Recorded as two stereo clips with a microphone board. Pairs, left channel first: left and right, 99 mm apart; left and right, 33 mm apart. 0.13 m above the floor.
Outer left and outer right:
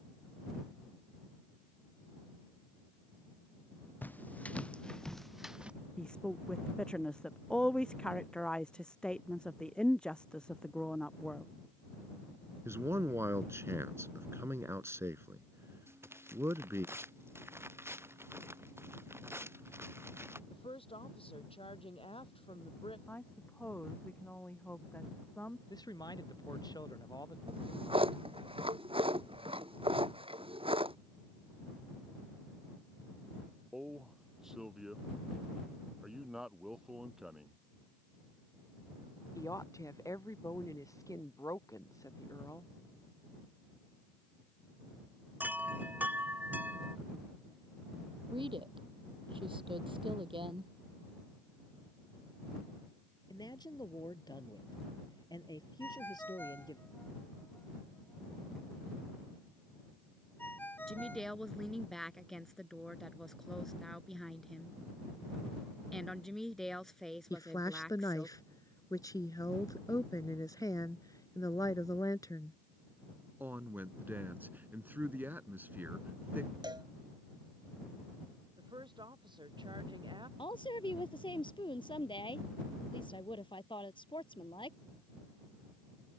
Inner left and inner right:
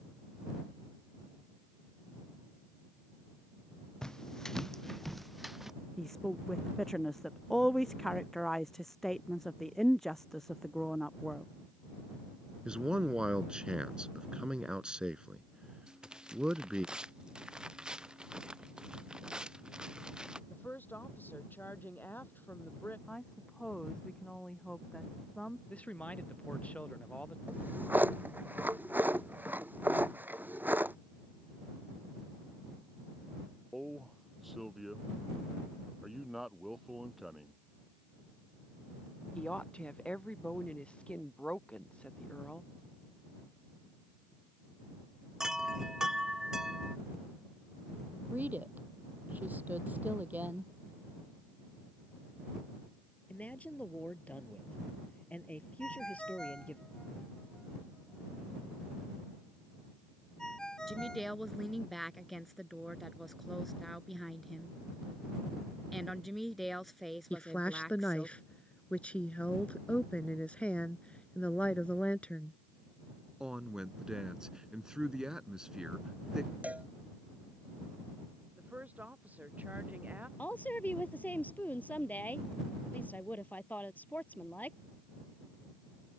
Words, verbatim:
He spoke with the bitterness that always characterized his statements of the injustice of the grown-up world. His one wild chance of coming out safely would be... The first officer charging aft from the Brit... I suppose we can only hope that some... This reminded the poor children of all the... Oh, Sylvia, are you not willful and cunning? He ought to have every bone in his skin broken, said the Earl. Read it. She stood still again. Imagine the war done with, and a future historian give... Jimmie Dale was leaning back against the door that was closed now behind him. And on Jimmie Dale's face was a black silk... He flashed the knife, which he held open in his hand in the light of the lantern. On went the dance, and through the atmosphere, thick... The first officer charging aft... I'll serve you with the same spoon someday. At least I would if I thought it sportsmanlike.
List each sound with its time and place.
4.0 s footsteps: 20° left (ahead or behind); by 5.7 s 10° right (ahead or behind)
6.0 s a woman speaking: 10° left (ahead or behind)
12.7 s a man speaking: 30° right (ahead or behind)
15.9 s tearing paper: 25° right (ahead or behind)
20.5 s a woman speaking: 70° left (ahead or behind)
23.1 s a woman speaking: 20° left (ahead or behind)
25.7 s a man speaking: 45° left (ahead or behind)
27.5 s a drawer: 70° right (ahead or behind)
33.7 s a man speaking: 5° right (ahead or behind)
39.4 s a woman speaking: 35° left (ahead or behind)
45.4 s a chime: 20° right (ahead or behind)
48.3 s a woman speaking: 60° right (ahead or behind)
53.3 s a man speaking: 45° left (ahead or behind)
55.8 s a ringtone: 20° left (ahead or behind)
60.9 s a woman speaking: 5° left (ahead or behind)
67.3 s a woman speaking: 40° left (ahead or behind)
73.4 s a woman speaking: 20° right (ahead or behind)
76.6 s a cowbell: 50° right (ahead or behind)
78.6 s a woman speaking: 50° right (ahead or behind)
80.4 s a woman speaking: 60° left (ahead or behind)